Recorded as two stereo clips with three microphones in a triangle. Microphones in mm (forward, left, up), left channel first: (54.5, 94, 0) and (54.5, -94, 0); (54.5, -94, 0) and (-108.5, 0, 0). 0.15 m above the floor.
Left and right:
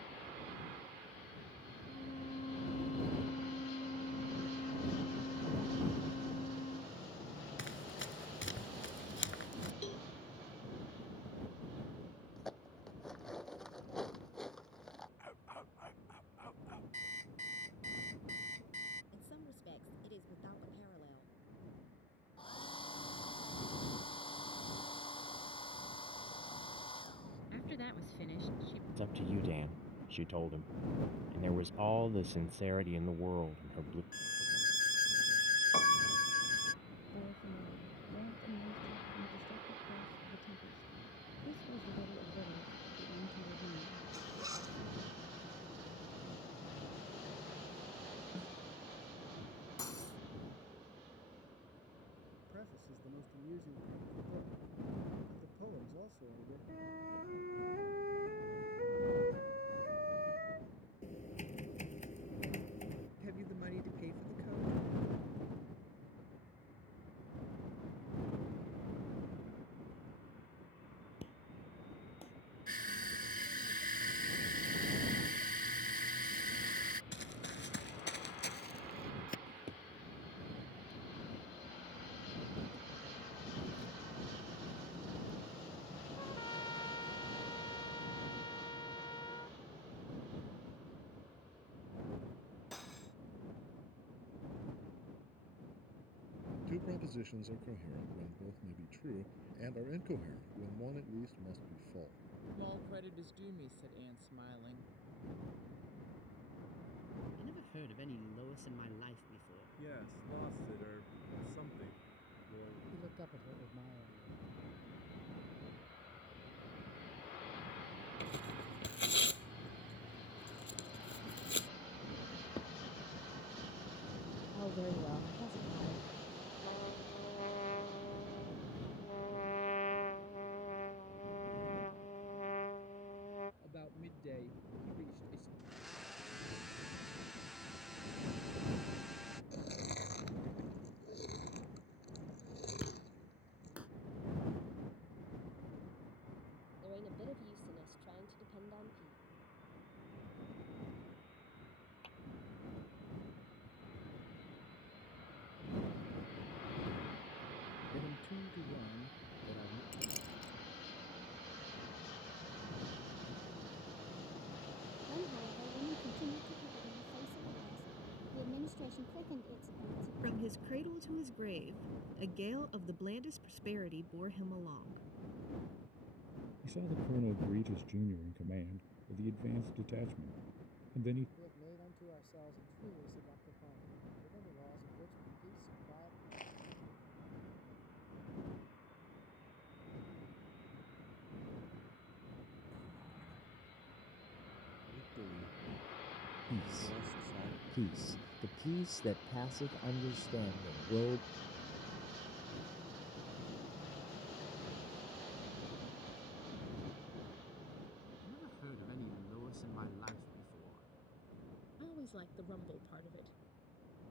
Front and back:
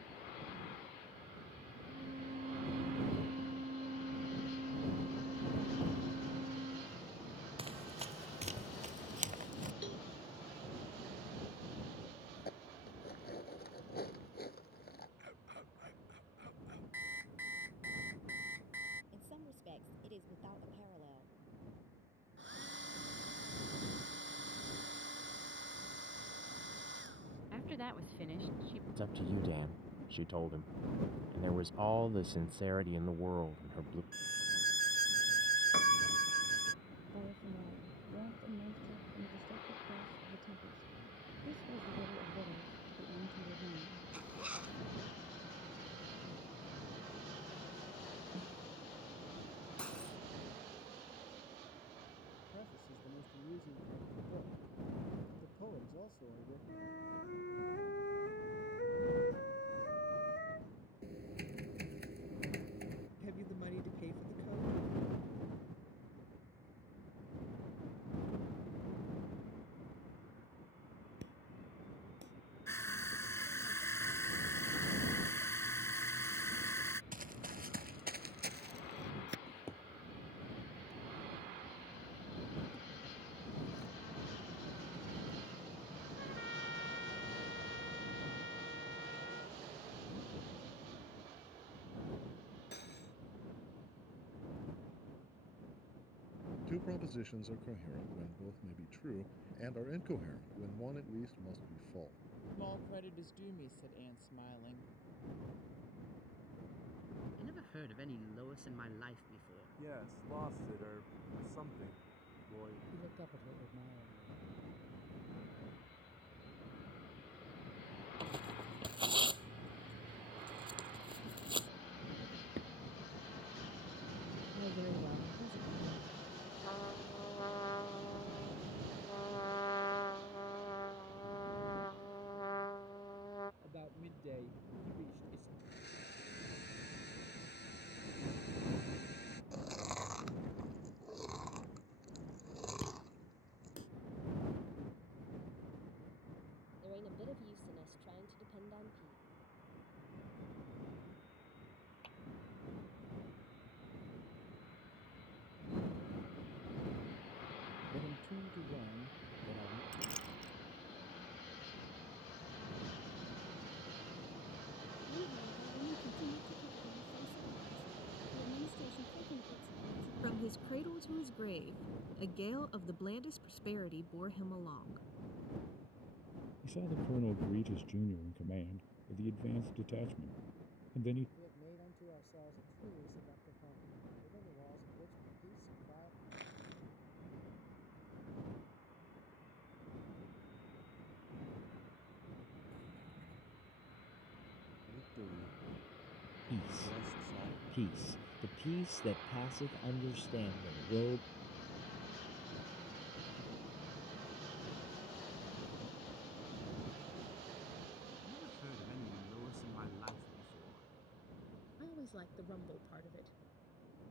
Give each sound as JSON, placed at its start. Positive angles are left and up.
{"t": 1.9, "sound": "a violin", "azimuth_deg": 125}
{"t": 7.6, "sound": "running footsteps", "azimuth_deg": 90}
{"t": 9.8, "sound": "a cowbell", "azimuth_deg": 145}
{"t": 12.4, "sound": "dishes clattering", "azimuth_deg": 0}
{"t": 15.2, "sound": "a dog barking", "azimuth_deg": 170}
{"t": 16.9, "sound": "an alarm clock", "azimuth_deg": -130}
{"t": 19.1, "sound": "a woman speaking", "azimuth_deg": 100}
{"t": 22.4, "sound": "a hair dryer", "azimuth_deg": 150}
{"t": 27.5, "sound": "a woman speaking", "azimuth_deg": 70}
{"t": 29.0, "sound": "a man speaking", "azimuth_deg": -145}
{"t": 34.1, "sound": "a violin", "azimuth_deg": 125}
{"t": 35.7, "sound": "a piano", "azimuth_deg": 145}
{"t": 37.1, "sound": "a woman speaking", "azimuth_deg": 105}
{"t": 44.1, "sound": "a zipper", "azimuth_deg": -135}
{"t": 48.3, "sound": "a snare drum", "azimuth_deg": -170}
{"t": 49.8, "sound": "cutlery clinking", "azimuth_deg": 45}
{"t": 52.4, "sound": "a man speaking", "azimuth_deg": -70}
{"t": 56.7, "sound": "a flute", "azimuth_deg": -55}
{"t": 61.0, "sound": "typing on a keyboard", "azimuth_deg": 135}
{"t": 63.2, "sound": "a woman speaking", "azimuth_deg": -70}
{"t": 71.2, "sound": "an explosion", "azimuth_deg": 145}
{"t": 72.7, "sound": "crushing", "azimuth_deg": -100}
{"t": 77.1, "sound": "running footsteps", "azimuth_deg": 105}
{"t": 79.5, "sound": "a drawer", "azimuth_deg": -105}
{"t": 86.2, "sound": "a trumpet", "azimuth_deg": 155}
{"t": 92.7, "sound": "cutlery clinking", "azimuth_deg": 0}
{"t": 96.7, "sound": "a man speaking", "azimuth_deg": -115}
{"t": 102.6, "sound": "a woman speaking", "azimuth_deg": -70}
{"t": 107.4, "sound": "a woman speaking", "azimuth_deg": 70}
{"t": 109.8, "sound": "a man speaking", "azimuth_deg": 75}
{"t": 112.9, "sound": "a man speaking", "azimuth_deg": -155}
{"t": 118.2, "sound": "tearing paper", "azimuth_deg": 85}
{"t": 122.3, "sound": "a drawer", "azimuth_deg": 155}
{"t": 124.5, "sound": "a woman speaking", "azimuth_deg": 165}
{"t": 126.6, "sound": "a trumpet", "azimuth_deg": 40}
{"t": 133.6, "sound": "a man speaking", "azimuth_deg": 105}
{"t": 135.6, "sound": "a blender", "azimuth_deg": 0}
{"t": 139.5, "sound": "chewing", "azimuth_deg": 60}
{"t": 142.8, "sound": "an explosion", "azimuth_deg": -10}
{"t": 146.8, "sound": "a woman speaking", "azimuth_deg": -150}
{"t": 152.0, "sound": "a clap", "azimuth_deg": 30}
{"t": 157.9, "sound": "a man speaking", "azimuth_deg": 105}
{"t": 159.9, "sound": "a clink", "azimuth_deg": 55}
{"t": 165.1, "sound": "a woman speaking", "azimuth_deg": -15}
{"t": 170.2, "sound": "a woman speaking", "azimuth_deg": -75}
{"t": 176.6, "sound": "a man speaking", "azimuth_deg": -75}
{"t": 181.4, "sound": "a man speaking", "azimuth_deg": 30}
{"t": 186.3, "sound": "crushing", "azimuth_deg": 135}
{"t": 192.7, "sound": "a sliding door", "azimuth_deg": -165}
{"t": 194.9, "sound": "a man speaking", "azimuth_deg": -150}
{"t": 196.5, "sound": "a man speaking", "azimuth_deg": 20}
{"t": 208.2, "sound": "a woman speaking", "azimuth_deg": 105}
{"t": 210.1, "sound": "a clap", "azimuth_deg": -90}
{"t": 211.8, "sound": "a woman speaking", "azimuth_deg": 35}